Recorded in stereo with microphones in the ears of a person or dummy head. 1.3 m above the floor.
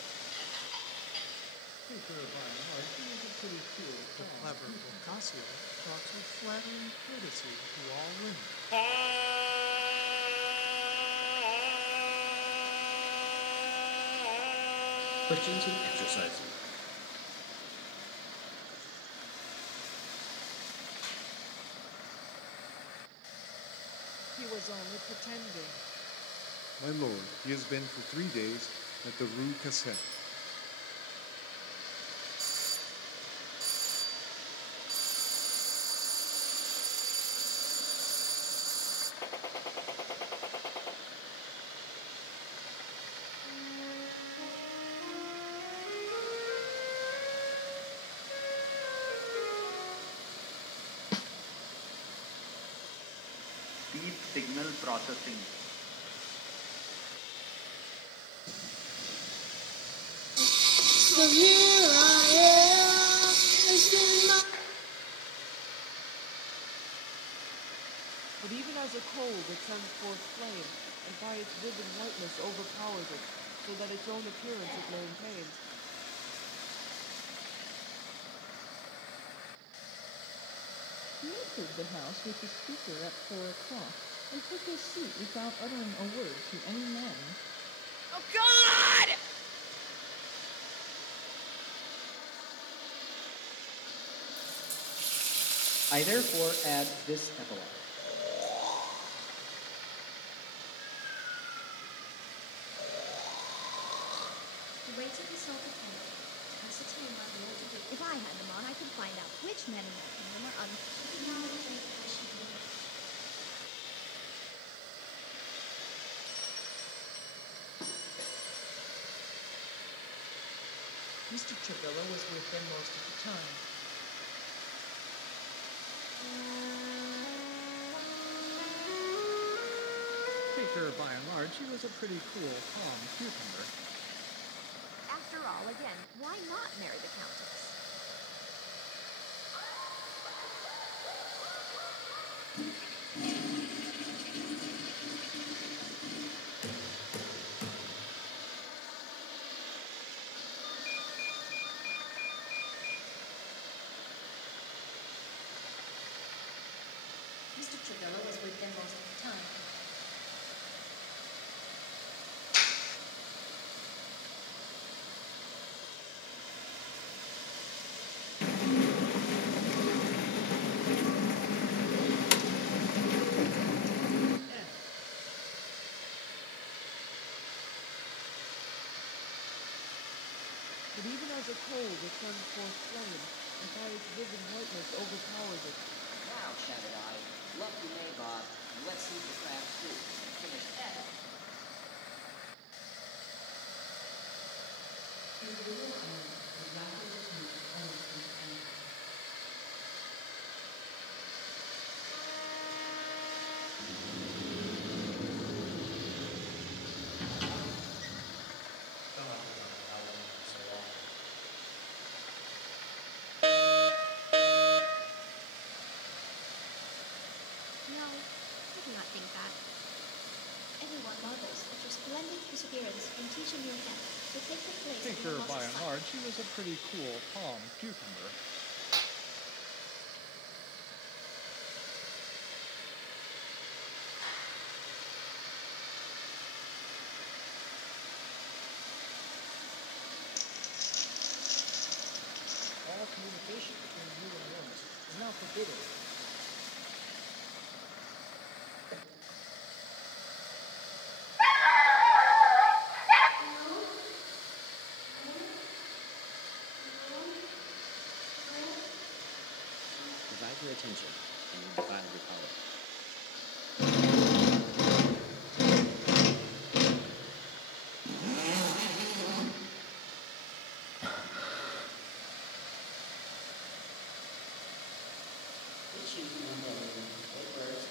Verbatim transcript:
The clever Boccaccio talks with flattering courtesy to all women. Questions and exercises. He was only pretending. My lord, he has been for three days at the Rue Cassette. Deep signal processing. So here I am, it's in my... But even as a coal that sends forth flame, and by its vivid whiteness overpowers it, so that its own appearance it maintains. He entered the house with the speaker at four o'clock, and took his seat without uttering a word to any man. Oh, God! I therefore add this epilogue. He waited and sought a pen to ascertain what he ought to do. If I had them on, I could find out which men in that kingdom are unfit. Mister Travilla was with them most of the time. Take her by and large, she was a pretty cool, calm cucumber. After all, again, why not marry the Countess? Mister Travilla was with them most of the time. But even as a coal that sends forth flame, and by its vivid whiteness overpowers it. Now, shouted I, love you may, Bob, and let's see the craft through. Finish F. His little arm was rapidly moved almost into anger. Perseverance in teaching your head to take the place. I think her by and large, she was a pretty cool, calm cucumber. All communication between you and Loomis is now forbidden. Divide your attention, and you divide your power.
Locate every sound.
0.3 s dishes clattering: centre (ahead or behind), 5.5 m
1.9 s a man speaking: 65° left (ahead or behind), 1.5 m
4.2 s a man speaking: 80° left, 0.9 m
8.7 s singing: 40° left (ahead or behind), 0.9 m
15.3 s a man speaking: 55° left (ahead or behind), 1.6 m
21.0 s a clap: 85° left, 3.5 m
24.4 s a woman speaking: 15° left (ahead or behind), 0.6 m
26.8 s a man speaking: 65° left (ahead or behind), 0.6 m
29.9 s a bicycle bell: 15° right (ahead or behind), 5.5 m
32.4 s a doorbell: 20° right (ahead or behind), 1.0 m
39.2 s a gunshot: 15° left (ahead or behind), 0.6 m
43.4 s a flute: 70° left (ahead or behind), 4.5 m
51.1 s a snare drum: 20° left (ahead or behind), 0.8 m
53.8 s a man speaking: 10° right (ahead or behind), 1.5 m
58.5 s singing: 30° right (ahead or behind), 0.8 m
64.5 s a clap: 85° left, 7.5 m
68.4 s a woman speaking: 30° right (ahead or behind), 0.7 m
74.6 s a woman speaking: 30° left (ahead or behind), 5.5 m
81.2 s a woman speaking: 20° left (ahead or behind), 0.9 m
88.1 s a shout: 10° right (ahead or behind), 0.6 m
94.4 s a running tap: 35° right (ahead or behind), 3 m
95.9 s a man speaking: 5° left (ahead or behind), 1.5 m
98.0 s snoring: 45° left (ahead or behind), 4.5 m
104.9 s a man speaking: 65° left (ahead or behind), 2.5 m
107.9 s a woman speaking: 50° left (ahead or behind), 0.5 m
110.9 s a woman speaking: 65° left (ahead or behind), 9.5 m
116.3 s a bell: 20° left (ahead or behind), 2.5 m
121.3 s a woman speaking: 55° left (ahead or behind), 1.3 m
126.2 s a flute: 55° left (ahead or behind), 1.4 m
130.6 s a man speaking: 60° right (ahead or behind), 0.8 m
135.1 s a woman speaking: 70° right (ahead or behind), 0.6 m
139.5 s laughter: 20° left (ahead or behind), 5.5 m
142.5 s a toilet flushing: 45° left (ahead or behind), 0.6 m
146.6 s knocking: 70° left (ahead or behind), 5.5 m
150.6 s a ringtone: 60° left (ahead or behind), 1.9 m
157.6 s a woman speaking: 70° left (ahead or behind), 3.5 m
162.5 s a clap: 50° left (ahead or behind), 0.8 m
168.4 s dishes clattering: 55° left (ahead or behind), 0.6 m
174.5 s a woman speaking: 45° right (ahead or behind), 1.8 m
180.9 s a woman speaking: 35° left (ahead or behind), 0.7 m
186.2 s a man speaking: 20° left (ahead or behind), 2.5 m
190.8 s a woman speaking: 5° right (ahead or behind), 8.5 m
195.4 s a woman speaking: 55° left (ahead or behind), 6.5 m
202.1 s a trumpet: 45° left (ahead or behind), 2 m
203.8 s a sliding door: 5° right (ahead or behind), 8 m
209.2 s a man speaking: 55° left (ahead or behind), 6 m
213.4 s a fire alarm: 25° right (ahead or behind), 1.2 m
217.9 s a woman speaking: 75° right (ahead or behind), 0.9 m
220.8 s a woman speaking: 35° left (ahead or behind), 2.5 m
225.0 s a man speaking: 5° right (ahead or behind), 0.7 m
228.9 s a clap: 20° right (ahead or behind), 0.6 m
234.2 s a clap: 20° left (ahead or behind), 6.5 m
240.4 s crumpling: 10° left (ahead or behind), 1.6 m
242.8 s a man speaking: 40° right (ahead or behind), 1.6 m
248.9 s dripping: 50° right (ahead or behind), 1.8 m
251.4 s a dog barking: centre (ahead or behind), 1.5 m
253.4 s a child speaking: 75° left (ahead or behind), 3.5 m
260.3 s a man speaking: 45° right (ahead or behind), 1.1 m
261.8 s tapping: 10° left (ahead or behind), 0.9 m
263.8 s a drill: 65° left (ahead or behind), 1.3 m
268.1 s a zipper: 45° right (ahead or behind), 1.6 m
270.9 s breathing: centre (ahead or behind), 4 m
275.9 s a man speaking: 35° left (ahead or behind), 7.5 m